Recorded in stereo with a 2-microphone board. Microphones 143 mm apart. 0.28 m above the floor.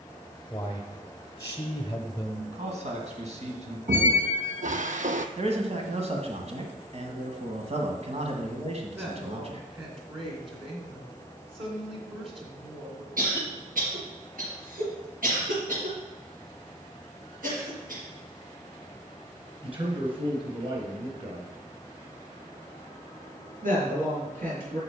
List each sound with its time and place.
0.5 s a man speaking: 20° left (ahead or behind), 1.1 m
2.5 s a man speaking: 55° right (ahead or behind), 2.5 m
3.9 s a squeak: 65° right (ahead or behind), 0.6 m
5.4 s a man speaking: 50° right (ahead or behind), 1.7 m
8.9 s a woman speaking: 40° right (ahead or behind), 2 m
13.2 s a cough: 75° right (ahead or behind), 5 m
19.6 s a man speaking: 40° right (ahead or behind), 3 m
23.6 s a woman speaking: 75° right (ahead or behind), 4.5 m